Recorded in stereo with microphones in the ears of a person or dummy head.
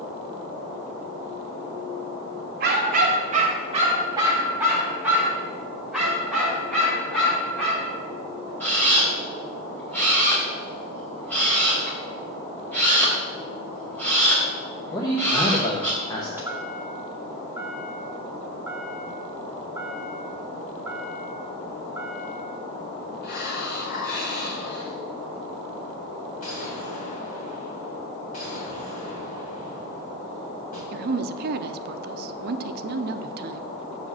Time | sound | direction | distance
2.6 | a dog barking | 45° right (ahead or behind) | 1.0 m
8.6 | a camera shutter | 5° left (ahead or behind) | 2 m
14.9 | a man speaking | 15° left (ahead or behind) | 1.1 m
16.4 | a chime | 15° right (ahead or behind) | 1.0 m
23.2 | a hiss | 50° left (ahead or behind) | 1.1 m
26.4 | an explosion | 35° left (ahead or behind) | 2.0 m
30.9 | a woman speaking | 50° right (ahead or behind) | 0.5 m